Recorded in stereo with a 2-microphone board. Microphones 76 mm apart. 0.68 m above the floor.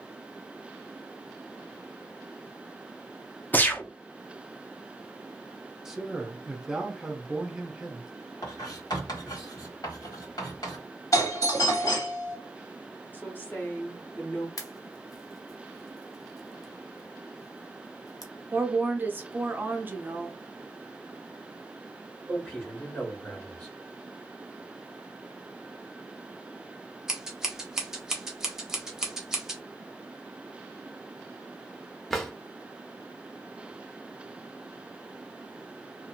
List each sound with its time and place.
3.5 s a gunshot: 25° left (ahead or behind), 0.6 m
5.8 s a man speaking: 5° right (ahead or behind), 0.8 m
8.4 s writing: 60° left (ahead or behind), 1.6 m
11.1 s a doorbell: 45° left (ahead or behind), 1.9 m
13.1 s a woman speaking: 25° left (ahead or behind), 1.1 m
14.6 s a pop: 55° left (ahead or behind), 0.7 m
18.5 s a woman speaking: 25° right (ahead or behind), 0.6 m
22.3 s a man speaking: 25° left (ahead or behind), 1.5 m
27.1 s scissors: 5° right (ahead or behind), 0.9 m
32.1 s a drawer: centre (ahead or behind), 0.7 m